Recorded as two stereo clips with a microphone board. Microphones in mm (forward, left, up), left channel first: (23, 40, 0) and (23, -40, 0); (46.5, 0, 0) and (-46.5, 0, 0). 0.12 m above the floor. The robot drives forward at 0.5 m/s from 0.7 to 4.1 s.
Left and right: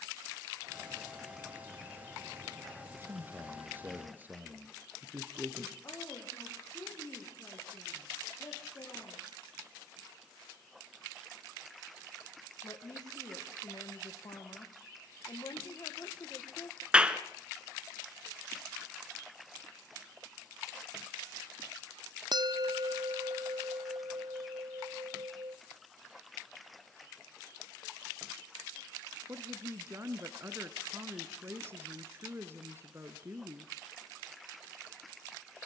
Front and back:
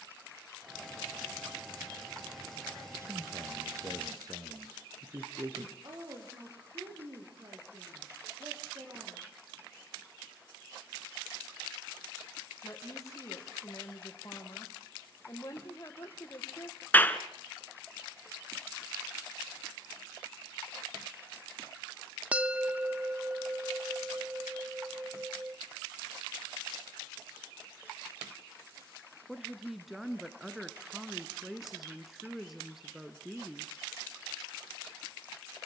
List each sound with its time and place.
2.9 s a man speaking: 135° right, 1.9 m; by 5.7 s 150° right, 2.5 m
5.8 s a woman speaking: 135° left, 5.5 m
12.6 s a woman speaking: 55° left, 5 m
16.9 s a clap: 35° right, 1.4 m
22.3 s a bell: 105° right, 0.9 m
29.3 s a woman speaking: 95° right, 1.5 m